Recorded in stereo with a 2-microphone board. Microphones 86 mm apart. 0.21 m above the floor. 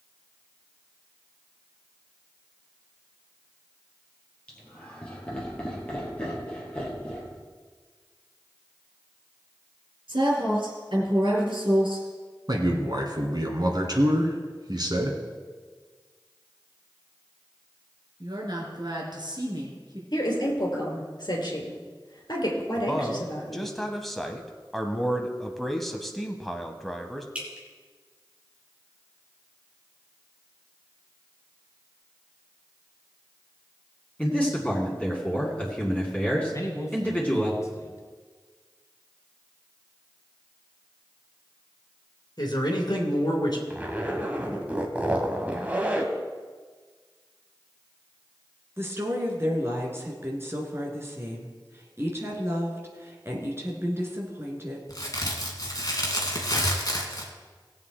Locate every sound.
4.5 s laughter: 10° left (ahead or behind), 4 m
10.1 s a woman speaking: 75° right (ahead or behind), 4.5 m
12.5 s a man speaking: 55° right (ahead or behind), 2 m
18.2 s a woman speaking: 55° right (ahead or behind), 3 m
20.1 s a woman speaking: 50° left (ahead or behind), 3.5 m
22.8 s a man speaking: centre (ahead or behind), 1.0 m
27.4 s dripping: 15° right (ahead or behind), 2.5 m
34.2 s a man speaking: 15° left (ahead or behind), 2 m
36.5 s a man speaking: 40° left (ahead or behind), 1.6 m
42.4 s a man speaking: 50° left (ahead or behind), 2.5 m
43.7 s a zipper: 15° right (ahead or behind), 1.4 m
48.8 s a woman speaking: 30° right (ahead or behind), 2.5 m
54.9 s a crack: 45° left (ahead or behind), 2.0 m